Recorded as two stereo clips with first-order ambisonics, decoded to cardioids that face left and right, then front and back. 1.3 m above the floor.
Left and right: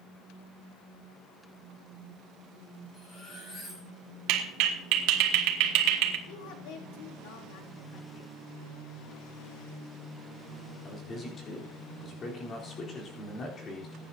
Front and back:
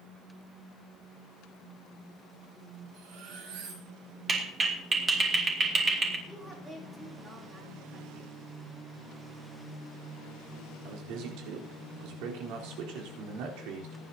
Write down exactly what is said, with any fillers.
I was busy too. I was breaking off switches from the nut trees.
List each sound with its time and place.
2.9 s cutlery clinking: 155° left, 7 m
4.3 s a clap: 110° right, 2 m
6.3 s a woman speaking: 100° left, 3 m
10.8 s a man speaking: 155° left, 3.5 m